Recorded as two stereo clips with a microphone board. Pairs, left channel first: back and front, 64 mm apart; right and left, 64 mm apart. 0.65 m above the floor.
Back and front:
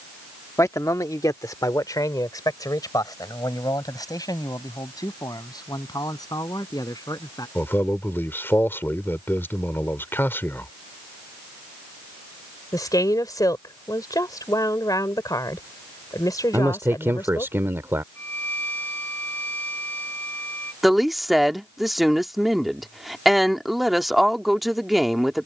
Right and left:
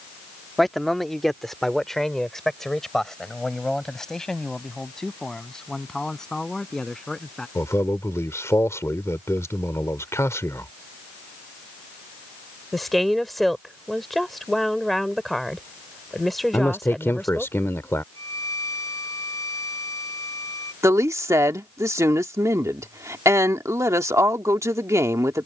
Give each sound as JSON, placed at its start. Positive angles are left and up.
{"t": 0.6, "sound": "a man speaking", "azimuth_deg": 180}
{"t": 7.5, "sound": "a man speaking", "azimuth_deg": -130}
{"t": 12.7, "sound": "a woman speaking", "azimuth_deg": 180}
{"t": 16.5, "sound": "a man speaking", "azimuth_deg": -45}
{"t": 18.1, "sound": "a violin", "azimuth_deg": -120}
{"t": 20.8, "sound": "a woman speaking", "azimuth_deg": 90}